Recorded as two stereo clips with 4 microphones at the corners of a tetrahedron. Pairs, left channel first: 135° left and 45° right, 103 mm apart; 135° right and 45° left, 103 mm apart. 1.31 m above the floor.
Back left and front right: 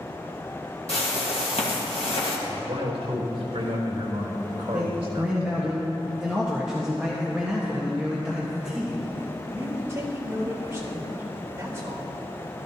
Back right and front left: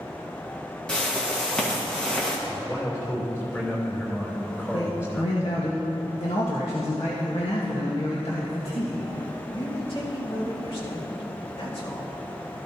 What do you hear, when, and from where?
0.9 s a whoosh: 145° left, 1.7 m
2.5 s a man speaking: 70° right, 3.5 m
4.7 s a man speaking: 130° right, 1.5 m
9.5 s a man speaking: 105° right, 2.5 m